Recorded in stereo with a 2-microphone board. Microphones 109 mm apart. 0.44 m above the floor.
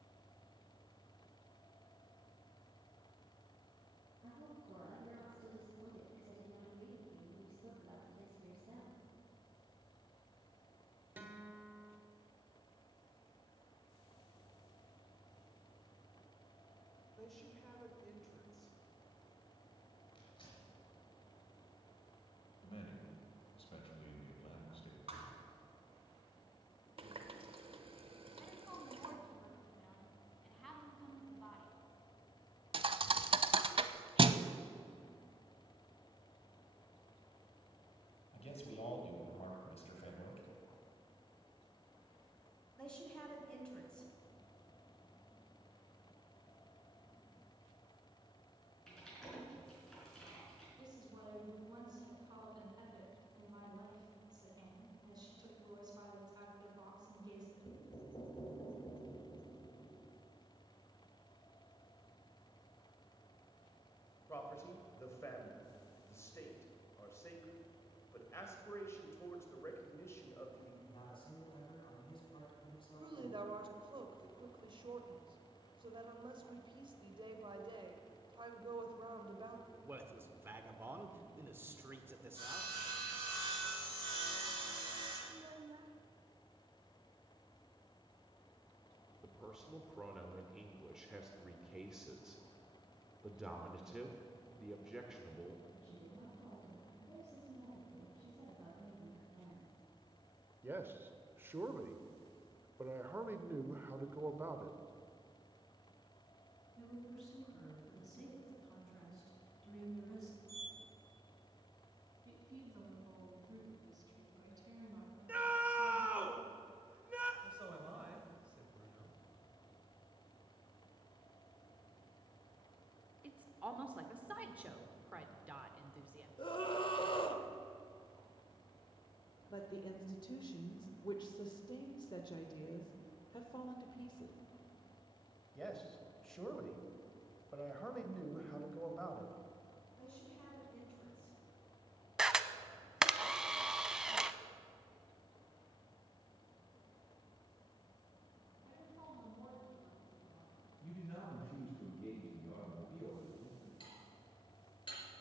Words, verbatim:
I hope uh, you're not still disappointed because I did not agree with you when we spoke about the next fair step. They should have an entrance. Many, especially in the Atlantic states. Better call the Lord Keeper for them and have him come with the body. I guess we all do our part, Mister Fenwick. They should have an entrance. This is what I would once have called an epic in my life, said Anne, as she took the rose violets out of their box and gazed at them. Property, the family, the state are sacred, but aspiration towards the recognition of the Not a single effort on his part put himself. Truly thou art a cloak that quickly shortens, so that unless we piece thee day by day, time goeth round about thee. Worthless vagabond, in the streets at this hour. Young man. The personal pronoun in English has three cases: the dominative, the objectionable, Yes, surely, but I hardly knew how to go about it. We will pursue her for the sake of the contrast during the rest. It feeds on the bold fruit of this tree by tearing off. No! No! So am I, said Bruno. It's almost like a sideshow, cried Dot enthusiastically. But the institutions which sustain such ideas have fallen to pieces. Yes, surely, but I hardly knew how to go about it. They should have an entrance. Better call the Lord Keeper for them. You do not refuse to engage in the automobile, do you?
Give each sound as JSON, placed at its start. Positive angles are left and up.
{"t": 4.2, "sound": "a woman speaking", "side_deg": -45, "distance_m": 6.5}
{"t": 11.2, "sound": "a guitar", "side_deg": -15, "distance_m": 1.6}
{"t": 17.1, "sound": "a woman speaking", "side_deg": 0, "distance_m": 1.6}
{"t": 20.1, "sound": "tearing paper", "side_deg": 50, "distance_m": 4.5}
{"t": 22.6, "sound": "a man speaking", "side_deg": 60, "distance_m": 2.5}
{"t": 25.1, "sound": "a thud", "side_deg": -60, "distance_m": 2.0}
{"t": 27.0, "sound": "a running tap", "side_deg": -55, "distance_m": 1.0}
{"t": 28.4, "sound": "a woman speaking", "side_deg": 0, "distance_m": 3.0}
{"t": 32.7, "sound": "a thud", "side_deg": -55, "distance_m": 0.5}
{"t": 38.3, "sound": "a man speaking", "side_deg": 70, "distance_m": 3.0}
{"t": 42.8, "sound": "a woman speaking", "side_deg": 10, "distance_m": 3.0}
{"t": 48.9, "sound": "typing on a keyboard", "side_deg": 5, "distance_m": 4.5}
{"t": 50.8, "sound": "a woman speaking", "side_deg": -35, "distance_m": 4.5}
{"t": 57.6, "sound": "knocking", "side_deg": 50, "distance_m": 1.7}
{"t": 64.3, "sound": "a man speaking", "side_deg": 25, "distance_m": 2.0}
{"t": 70.8, "sound": "a man speaking", "side_deg": 50, "distance_m": 4.5}
{"t": 73.0, "sound": "a woman speaking", "side_deg": -45, "distance_m": 1.6}
{"t": 79.8, "sound": "a man speaking", "side_deg": -20, "distance_m": 1.2}
{"t": 82.3, "sound": "sawing", "side_deg": -45, "distance_m": 6.5}
{"t": 85.3, "sound": "a child speaking", "side_deg": -45, "distance_m": 1.0}
{"t": 89.2, "sound": "a man speaking", "side_deg": -5, "distance_m": 1.2}
{"t": 95.7, "sound": "a woman speaking", "side_deg": -35, "distance_m": 4.0}
{"t": 100.6, "sound": "a man speaking", "side_deg": -20, "distance_m": 1.0}
{"t": 106.8, "sound": "a woman speaking", "side_deg": 0, "distance_m": 5.0}
{"t": 110.5, "sound": "a sliding door", "side_deg": 20, "distance_m": 3.5}
{"t": 112.2, "sound": "a woman speaking", "side_deg": -35, "distance_m": 3.5}
{"t": 115.3, "sound": "a scream", "side_deg": -15, "distance_m": 1.3}
{"t": 117.4, "sound": "a man speaking", "side_deg": -10, "distance_m": 2.5}
{"t": 123.2, "sound": "a woman speaking", "side_deg": -15, "distance_m": 1.2}
{"t": 126.4, "sound": "a scream", "side_deg": 50, "distance_m": 1.1}
{"t": 129.5, "sound": "a woman speaking", "side_deg": 40, "distance_m": 1.1}
{"t": 135.6, "sound": "a man speaking", "side_deg": 5, "distance_m": 1.9}
{"t": 140.0, "sound": "a woman speaking", "side_deg": 10, "distance_m": 5.0}
{"t": 142.2, "sound": "a camera shutter", "side_deg": -5, "distance_m": 0.5}
{"t": 148.7, "sound": "a woman speaking", "side_deg": -30, "distance_m": 3.5}
{"t": 150.8, "sound": "a man speaking", "side_deg": 15, "distance_m": 6.0}
{"t": 153.8, "sound": "dishes clattering", "side_deg": 45, "distance_m": 4.5}